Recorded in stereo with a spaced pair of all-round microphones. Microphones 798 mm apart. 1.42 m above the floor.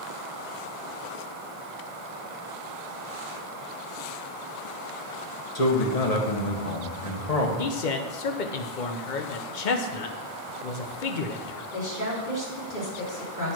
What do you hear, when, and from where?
5.5 s a man speaking: 50° left (ahead or behind), 1.3 m
7.6 s a man speaking: 70° left (ahead or behind), 0.8 m
11.7 s a woman speaking: 75° left (ahead or behind), 4 m